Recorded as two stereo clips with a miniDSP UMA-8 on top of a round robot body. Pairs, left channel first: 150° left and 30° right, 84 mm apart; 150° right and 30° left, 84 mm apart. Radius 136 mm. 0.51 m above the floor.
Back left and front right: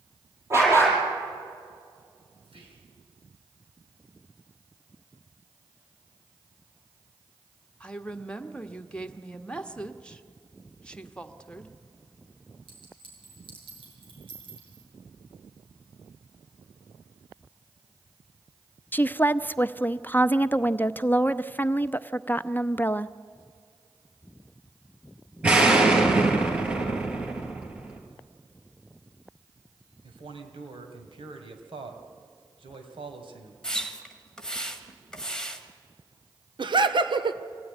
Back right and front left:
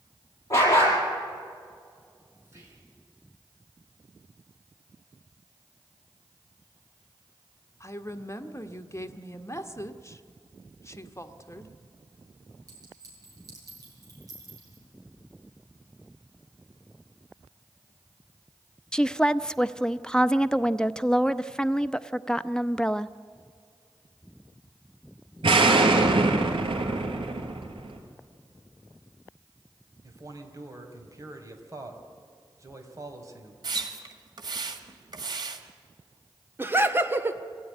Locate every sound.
0.5 s a dog barking: 90° right, 5.5 m
2.4 s whispering: 25° right, 7 m
7.8 s a woman speaking: 140° right, 1.4 m
12.7 s a clink: 15° right, 8 m
18.9 s a woman speaking: 145° left, 0.7 m
25.4 s an explosion: 45° left, 2.5 m
30.0 s a man speaking: 20° right, 3 m
33.6 s a splash: 65° left, 1.7 m
36.6 s laughter: 30° right, 1.6 m